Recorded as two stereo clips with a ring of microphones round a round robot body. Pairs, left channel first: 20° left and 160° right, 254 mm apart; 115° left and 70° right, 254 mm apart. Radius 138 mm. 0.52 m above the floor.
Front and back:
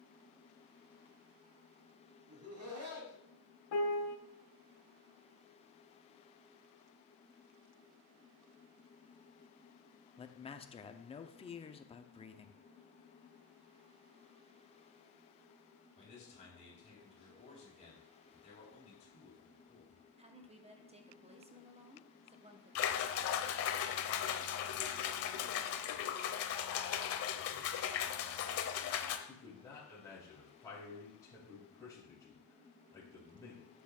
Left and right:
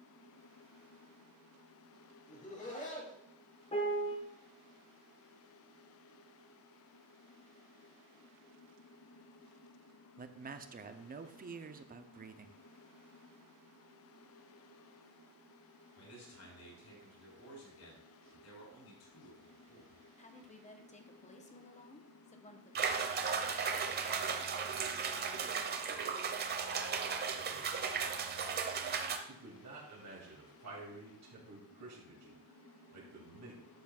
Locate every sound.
2.3 s laughter: 175° left, 4 m
3.7 s a piano: 45° left, 1.0 m
10.2 s a man speaking: 35° right, 0.8 m
16.0 s a man speaking: 85° left, 4 m
20.2 s a woman speaking: 155° left, 1.1 m
22.8 s a splash: 15° right, 0.9 m
29.3 s a man speaking: 55° right, 2.5 m